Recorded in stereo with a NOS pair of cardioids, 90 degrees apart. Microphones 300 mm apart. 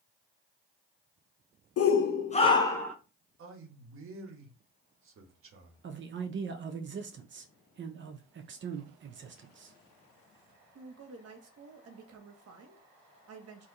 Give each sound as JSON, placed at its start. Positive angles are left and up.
{"t": 1.8, "sound": "a shout", "azimuth_deg": 55, "distance_m": 0.7}
{"t": 3.4, "sound": "a man speaking", "azimuth_deg": -45, "distance_m": 1.3}
{"t": 5.8, "sound": "a man speaking", "azimuth_deg": -40, "distance_m": 0.6}
{"t": 10.8, "sound": "a woman speaking", "azimuth_deg": -60, "distance_m": 1.2}